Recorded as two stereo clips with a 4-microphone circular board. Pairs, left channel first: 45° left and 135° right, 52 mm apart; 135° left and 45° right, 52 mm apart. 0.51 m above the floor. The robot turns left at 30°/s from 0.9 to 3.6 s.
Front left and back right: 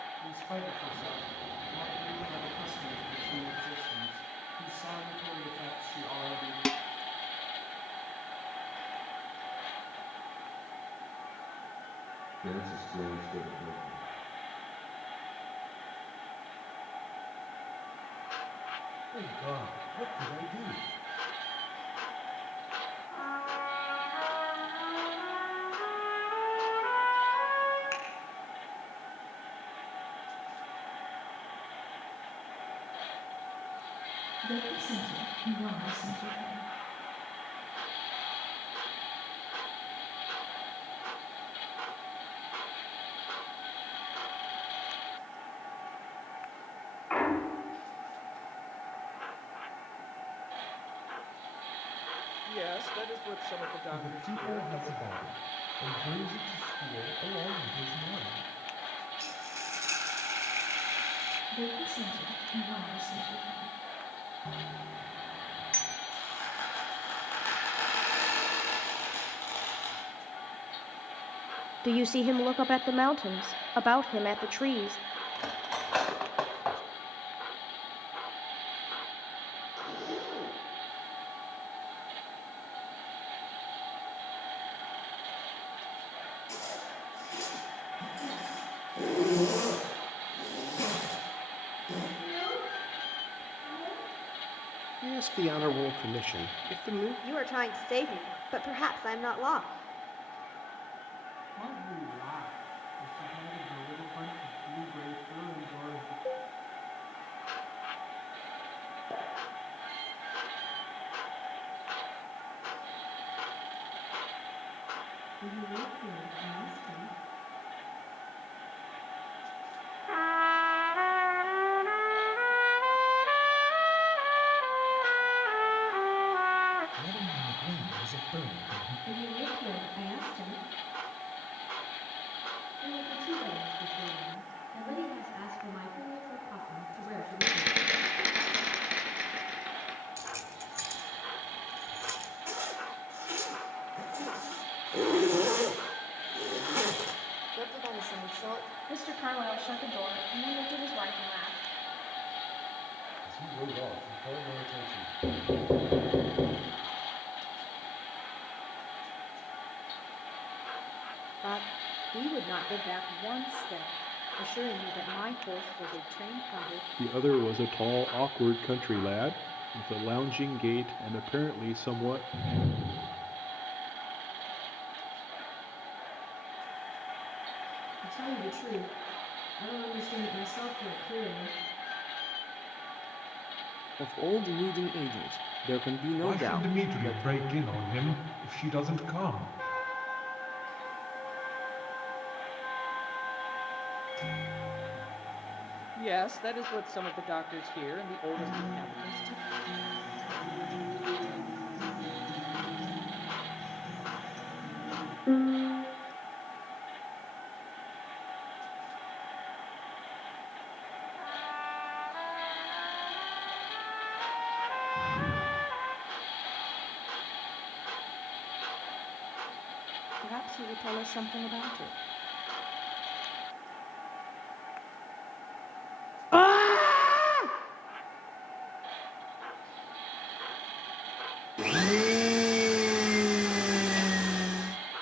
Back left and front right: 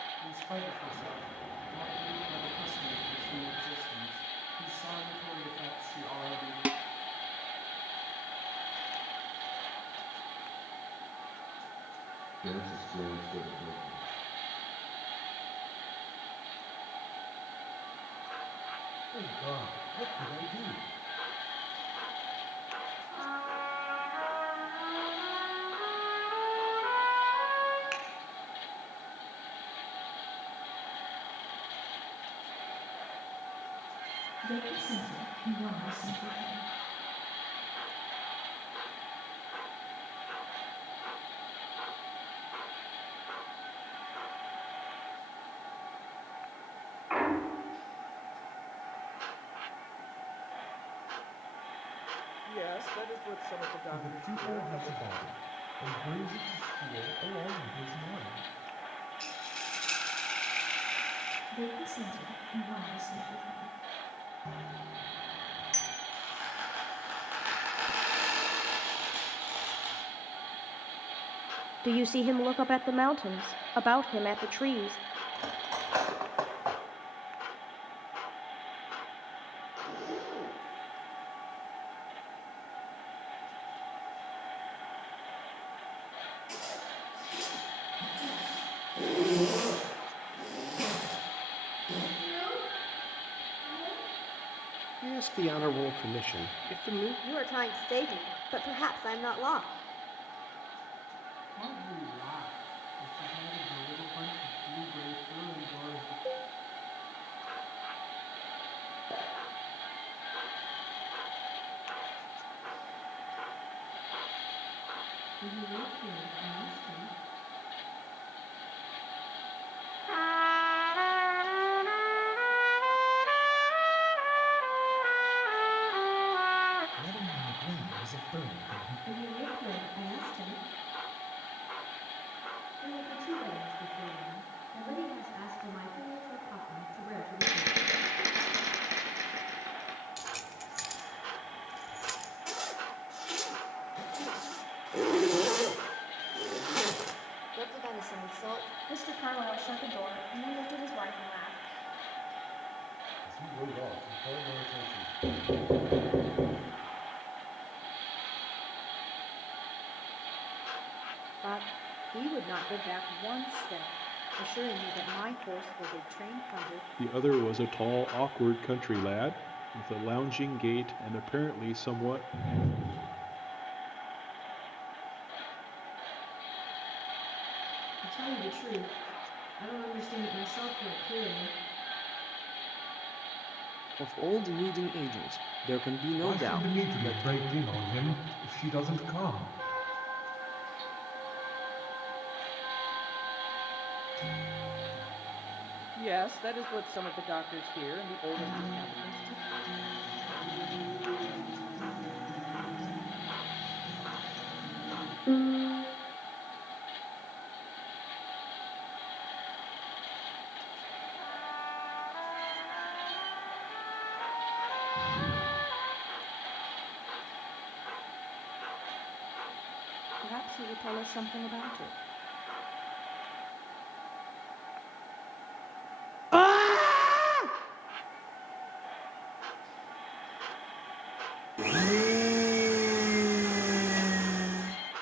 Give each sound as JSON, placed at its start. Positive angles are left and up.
{"t": 0.2, "sound": "a man speaking", "azimuth_deg": -5, "distance_m": 5.0}
{"t": 6.7, "sound": "dishes clattering", "azimuth_deg": -20, "distance_m": 0.5}
{"t": 12.4, "sound": "a man speaking", "azimuth_deg": -95, "distance_m": 6.0}
{"t": 19.1, "sound": "a man speaking", "azimuth_deg": 165, "distance_m": 3.0}
{"t": 23.1, "sound": "a trumpet", "azimuth_deg": 0, "distance_m": 6.0}
{"t": 27.9, "sound": "a finger snap", "azimuth_deg": 35, "distance_m": 3.5}
{"t": 34.4, "sound": "a woman speaking", "azimuth_deg": -60, "distance_m": 6.5}
{"t": 47.1, "sound": "a clunk", "azimuth_deg": 20, "distance_m": 1.3}
{"t": 52.5, "sound": "a woman speaking", "azimuth_deg": 145, "distance_m": 1.3}
{"t": 53.9, "sound": "a man speaking", "azimuth_deg": 5, "distance_m": 2.0}
{"t": 59.2, "sound": "frying", "azimuth_deg": -150, "distance_m": 1.5}
{"t": 61.5, "sound": "a woman speaking", "azimuth_deg": -75, "distance_m": 7.0}
{"t": 64.5, "sound": "a bicycle bell", "azimuth_deg": -20, "distance_m": 3.0}
{"t": 66.1, "sound": "a squeak", "azimuth_deg": 10, "distance_m": 9.0}
{"t": 71.8, "sound": "a woman speaking", "azimuth_deg": -80, "distance_m": 0.7}
{"t": 75.3, "sound": "cutlery clinking", "azimuth_deg": -45, "distance_m": 2.0}
{"t": 79.8, "sound": "a zipper", "azimuth_deg": -40, "distance_m": 6.0}
{"t": 86.5, "sound": "a zipper", "azimuth_deg": 35, "distance_m": 5.5}
{"t": 92.2, "sound": "a child speaking", "azimuth_deg": 30, "distance_m": 5.5}
{"t": 95.0, "sound": "a man speaking", "azimuth_deg": 180, "distance_m": 1.1}
{"t": 97.2, "sound": "a woman speaking", "azimuth_deg": 120, "distance_m": 1.2}
{"t": 101.6, "sound": "a man speaking", "azimuth_deg": -75, "distance_m": 3.5}
{"t": 106.2, "sound": "a cowbell", "azimuth_deg": 45, "distance_m": 1.7}
{"t": 109.1, "sound": "a pop", "azimuth_deg": -40, "distance_m": 7.5}
{"t": 115.4, "sound": "a woman speaking", "azimuth_deg": 60, "distance_m": 5.5}
{"t": 120.1, "sound": "a trumpet", "azimuth_deg": -140, "distance_m": 0.6}
{"t": 127.0, "sound": "a man speaking", "azimuth_deg": -145, "distance_m": 2.5}
{"t": 129.1, "sound": "a woman speaking", "azimuth_deg": -75, "distance_m": 4.5}
{"t": 132.8, "sound": "a woman speaking", "azimuth_deg": -90, "distance_m": 6.5}
{"t": 137.4, "sound": "a rattle", "azimuth_deg": -70, "distance_m": 3.5}
{"t": 140.2, "sound": "keys jangling", "azimuth_deg": -130, "distance_m": 1.7}
{"t": 142.5, "sound": "a zipper", "azimuth_deg": -125, "distance_m": 1.7}
{"t": 147.6, "sound": "a woman speaking", "azimuth_deg": -120, "distance_m": 2.5}
{"t": 148.9, "sound": "a woman speaking", "azimuth_deg": 160, "distance_m": 4.0}
{"t": 153.2, "sound": "a man speaking", "azimuth_deg": -30, "distance_m": 3.5}
{"t": 155.2, "sound": "knocking", "azimuth_deg": -70, "distance_m": 2.0}
{"t": 161.4, "sound": "a woman speaking", "azimuth_deg": 5, "distance_m": 1.4}
{"t": 167.0, "sound": "a man speaking", "azimuth_deg": -155, "distance_m": 0.7}
{"t": 172.3, "sound": "a whoosh", "azimuth_deg": 160, "distance_m": 3.0}
{"t": 178.0, "sound": "a woman speaking", "azimuth_deg": 40, "distance_m": 5.0}
{"t": 184.0, "sound": "a man speaking", "azimuth_deg": 65, "distance_m": 0.8}
{"t": 186.2, "sound": "a man speaking", "azimuth_deg": 155, "distance_m": 3.0}
{"t": 189.6, "sound": "a trumpet", "azimuth_deg": -40, "distance_m": 1.6}
{"t": 194.1, "sound": "a microwave", "azimuth_deg": 130, "distance_m": 2.5}
{"t": 196.0, "sound": "a woman speaking", "azimuth_deg": -10, "distance_m": 0.9}
{"t": 198.3, "sound": "a guitar", "azimuth_deg": -130, "distance_m": 4.0}
{"t": 205.3, "sound": "a piano", "azimuth_deg": 115, "distance_m": 3.5}
{"t": 211.2, "sound": "a trumpet", "azimuth_deg": 145, "distance_m": 1.2}
{"t": 215.0, "sound": "a whoosh", "azimuth_deg": -20, "distance_m": 1.1}
{"t": 220.2, "sound": "a woman speaking", "azimuth_deg": 95, "distance_m": 1.3}
{"t": 226.3, "sound": "a scream", "azimuth_deg": 30, "distance_m": 1.0}
{"t": 231.6, "sound": "a blender", "azimuth_deg": -65, "distance_m": 0.8}